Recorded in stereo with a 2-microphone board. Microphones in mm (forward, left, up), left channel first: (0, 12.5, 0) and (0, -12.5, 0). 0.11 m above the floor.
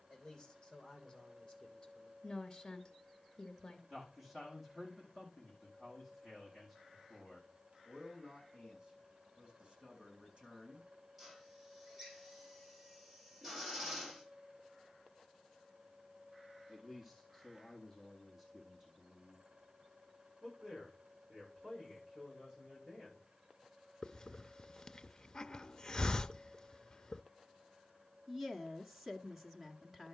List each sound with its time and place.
0.1 s a man speaking: 20° left (ahead or behind), 4.5 m; by 2.1 s 15° left (ahead or behind), 2.5 m
2.2 s a woman speaking: 20° left (ahead or behind), 1.6 m
3.9 s a man speaking: 10° right (ahead or behind), 6 m
7.8 s a man speaking: 45° right (ahead or behind), 5.5 m
11.2 s a drill: 15° right (ahead or behind), 4.5 m
16.7 s a man speaking: 5° right (ahead or behind), 1.6 m
20.4 s a man speaking: 30° right (ahead or behind), 8 m
24.0 s a hiss: 30° left (ahead or behind), 0.5 m
28.3 s a woman speaking: 15° right (ahead or behind), 1.2 m